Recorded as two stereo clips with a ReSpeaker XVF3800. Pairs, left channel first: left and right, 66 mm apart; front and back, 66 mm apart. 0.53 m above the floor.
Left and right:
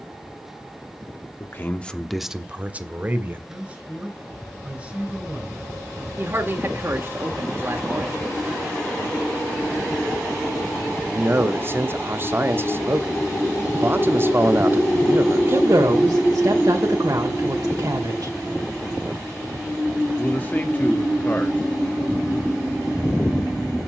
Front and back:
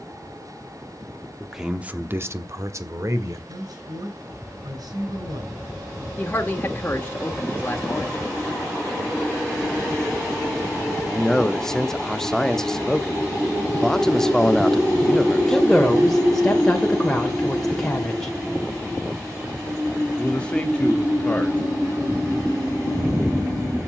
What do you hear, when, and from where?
1.4 s a man speaking: 85° left, 1.1 m; by 3.4 s 145° right, 2 m
3.5 s a man speaking: 160° right, 6 m
6.2 s a man speaking: 55° right, 1.7 m
11.1 s a man speaking: 80° right, 0.8 m
15.5 s a woman speaking: 80° right, 1.7 m
20.2 s a man speaking: 55° left, 1.2 m